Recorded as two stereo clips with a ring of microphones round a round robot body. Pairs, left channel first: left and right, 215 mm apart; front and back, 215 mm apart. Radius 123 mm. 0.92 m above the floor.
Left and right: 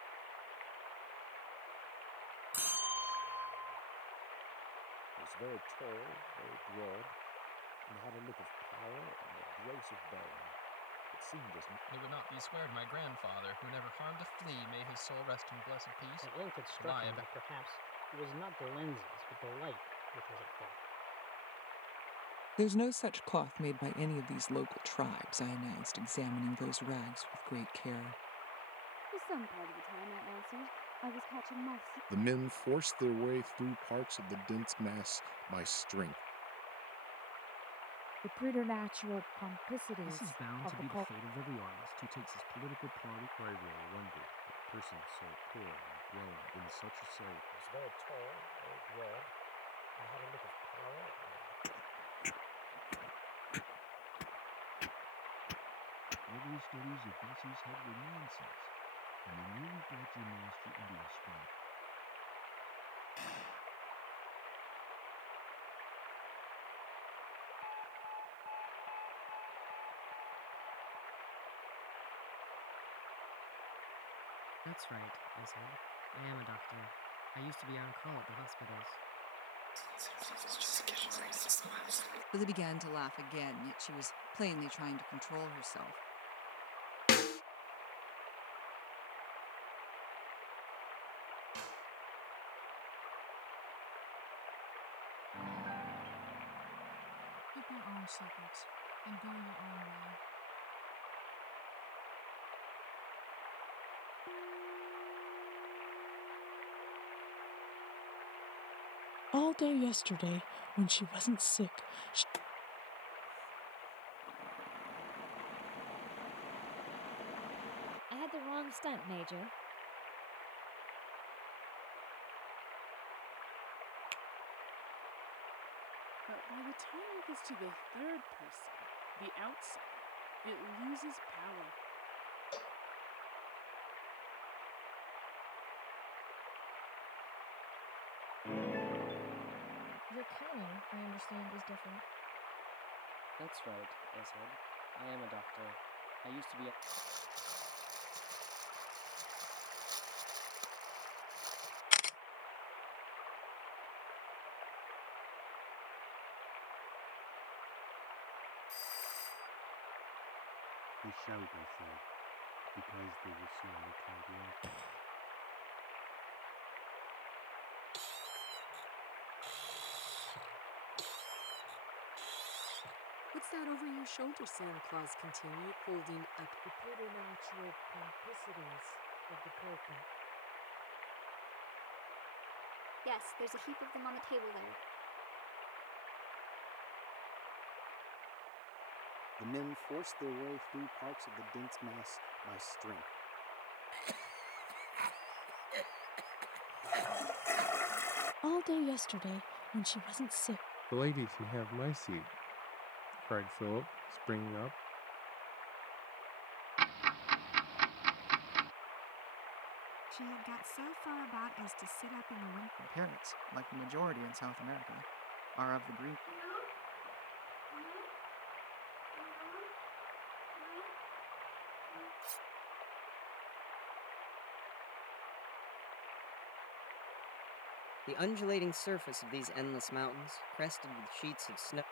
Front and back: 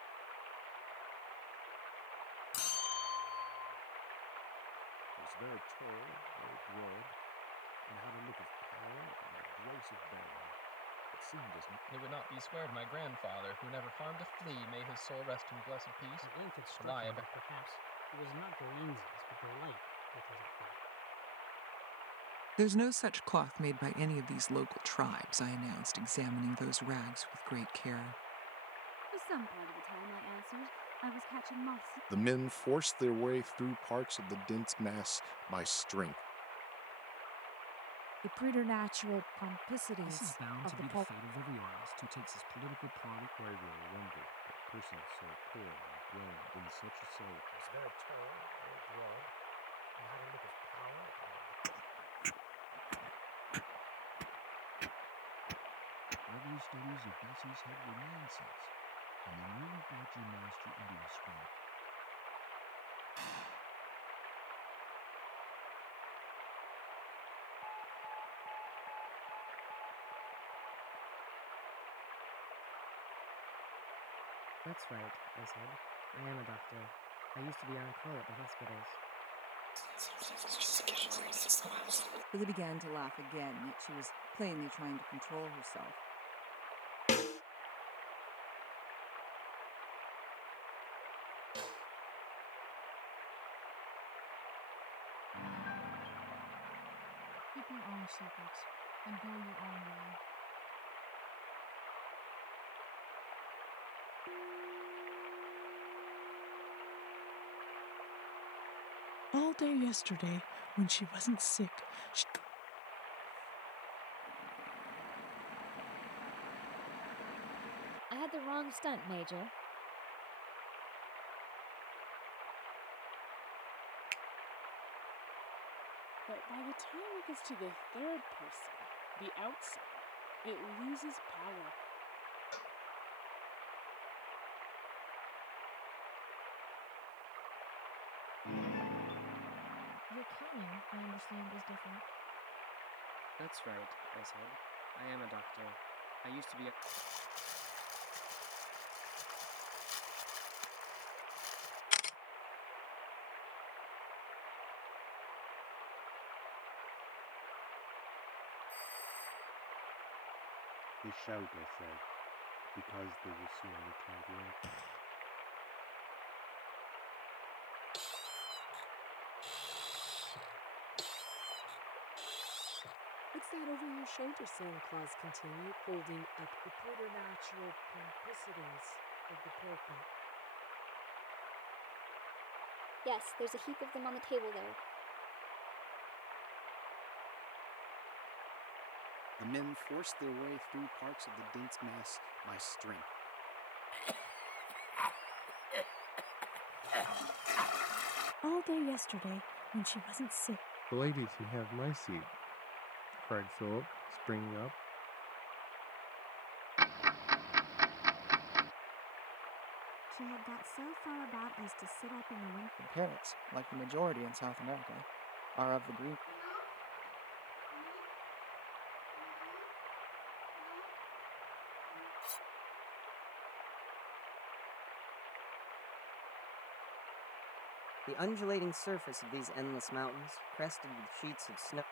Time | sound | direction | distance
2.5 | a bell | 10° right | ?
5.2 | a man speaking | 35° left | ?
11.9 | a man speaking | 85° left | ?
16.2 | a man speaking | 5° right | ?
22.6 | a woman speaking | 155° left | ?
29.1 | a woman speaking | 165° right | ?
32.1 | a man speaking | 90° right | ?
38.2 | a woman speaking | 175° right | ?
40.0 | a man speaking | 175° left | ?
43.4 | a man speaking | 50° left | ?
47.5 | a man speaking | 155° left | ?
51.6 | footsteps | 160° left | ?
56.3 | a man speaking | 175° left | ?
63.2 | a gunshot | 150° left | ?
67.6 | an alarm | 90° left | ?
74.7 | a man speaking | 100° left | ?
79.8 | whispering | 120° right | ?
82.3 | a woman speaking | 100° left | ?
87.1 | a snare drum | 55° left | ?
91.5 | a snare drum | 110° right | ?
95.3 | a piano | 20° right | ?
97.5 | a woman speaking | 95° left | ?
104.3 | a bell | 125° left | ?
109.3 | a woman speaking | 25° left | ?
112.3 | boiling | 35° left | ?
118.1 | a woman speaking | 130° right | ?
124.1 | a finger snap | 150° right | ?
126.3 | a woman speaking | 65° right | ?
132.5 | a cowbell | 25° left | ?
138.4 | a piano | 10° left | ?
140.1 | a woman speaking | 40° left | ?
143.4 | a man speaking | 155° right | ?
146.8 | crumpling | 20° right | ?
151.9 | a camera shutter | 45° left | ?
158.7 | a doorbell | 85° left | ?
161.0 | a man speaking | 85° right | ?
164.6 | a gunshot | 25° right | ?
167.9 | a squeak | 95° right | ?
173.3 | a woman speaking | 65° left | ?
176.7 | a woman speaking | 145° right | ?
183.1 | a woman speaking | 115° right | ?
189.4 | a man speaking | 165° right | ?
193.9 | a cough | 80° right | ?
196.8 | a toilet flushing | 10° left | ?
198.4 | a woman speaking | 65° left | ?
200.9 | a man speaking | 45° left | ?
206.8 | ticking | 105° right | ?
210.1 | a woman speaking | 80° left | ?
212.8 | a man speaking | 115° right | ?
216.3 | a child speaking | 10° left | ?
222.2 | cutlery clinking | 65° right | ?
228.1 | a man speaking | 75° left | ?